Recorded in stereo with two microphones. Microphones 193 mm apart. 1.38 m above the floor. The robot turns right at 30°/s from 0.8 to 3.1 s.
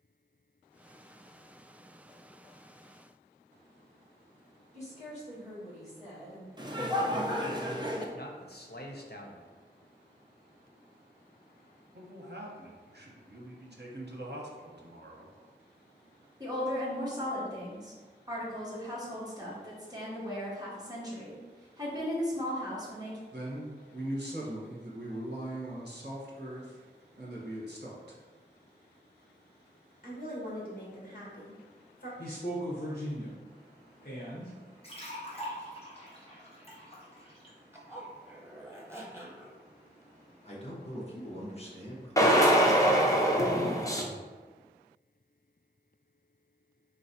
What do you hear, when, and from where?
4.7 s a woman speaking: 35° left (ahead or behind), 1.7 m
6.6 s laughter: 25° right (ahead or behind), 0.7 m
8.2 s a man speaking: 60° left (ahead or behind), 0.6 m
11.9 s a man speaking: 65° right (ahead or behind), 0.7 m
16.4 s a woman speaking: 20° right (ahead or behind), 1.2 m
23.3 s a man speaking: 60° right (ahead or behind), 1.1 m
30.0 s a woman speaking: 50° left (ahead or behind), 1.4 m
32.2 s a man speaking: 50° left (ahead or behind), 0.9 m
34.8 s a splash: 30° left (ahead or behind), 1.1 m
37.7 s a zipper: 15° right (ahead or behind), 0.7 m
40.5 s a man speaking: 35° left (ahead or behind), 1.1 m
42.2 s a drill: 20° left (ahead or behind), 0.5 m